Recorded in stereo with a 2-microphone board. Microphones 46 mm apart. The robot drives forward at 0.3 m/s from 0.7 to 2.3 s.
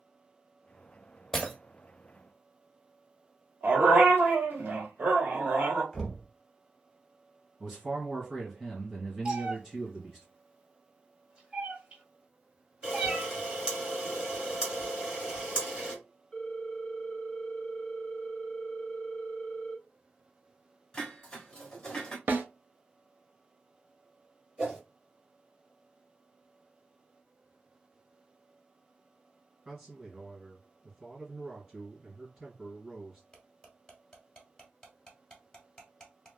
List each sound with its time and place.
1.3 s breaking glass: 5° left (ahead or behind), 0.7 m
3.6 s a dog barking: 50° right (ahead or behind), 1.2 m
5.9 s knocking: 5° right (ahead or behind), 1.3 m
7.6 s a man speaking: 10° right (ahead or behind), 1.5 m
9.2 s a cat meowing: 25° right (ahead or behind), 1.2 m
12.8 s a camera shutter: 20° right (ahead or behind), 1.6 m
16.3 s a ringtone: 20° left (ahead or behind), 0.9 m
20.9 s dishes clattering: 10° left (ahead or behind), 1.0 m
22.3 s a snare drum: 45° right (ahead or behind), 0.6 m
24.6 s a whoosh: 20° right (ahead or behind), 2.5 m
29.6 s a man speaking: 20° right (ahead or behind), 1.6 m
33.3 s cutlery clinking: 10° left (ahead or behind), 1.2 m